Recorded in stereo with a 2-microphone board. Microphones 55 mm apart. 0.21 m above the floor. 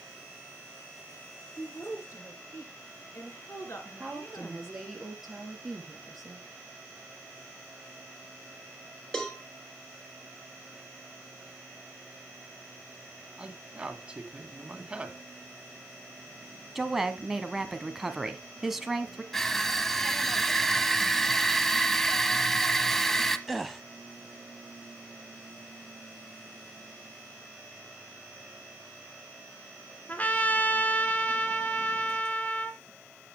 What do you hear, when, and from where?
1.6 s a woman speaking: 55° left (ahead or behind), 6 m; by 4.7 s 50° left (ahead or behind), 1.7 m
4.0 s a woman speaking: 5° right (ahead or behind), 4.5 m
9.1 s a cowbell: 15° left (ahead or behind), 2.5 m
13.4 s a man speaking: 20° right (ahead or behind), 2 m
16.8 s a woman speaking: 5° right (ahead or behind), 1.5 m
19.3 s crushing: 5° left (ahead or behind), 0.9 m
23.5 s a gasp: centre (ahead or behind), 1.0 m
30.1 s a trumpet: 30° left (ahead or behind), 1.5 m